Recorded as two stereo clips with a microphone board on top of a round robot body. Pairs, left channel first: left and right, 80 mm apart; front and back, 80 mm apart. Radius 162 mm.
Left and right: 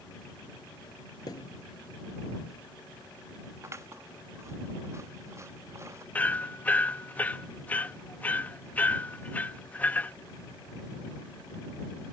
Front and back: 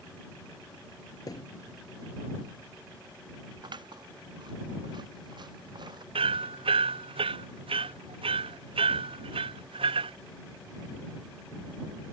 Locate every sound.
1.3 s a thud: 45° left
3.6 s scissors: 150° right
6.2 s hammering: 165° left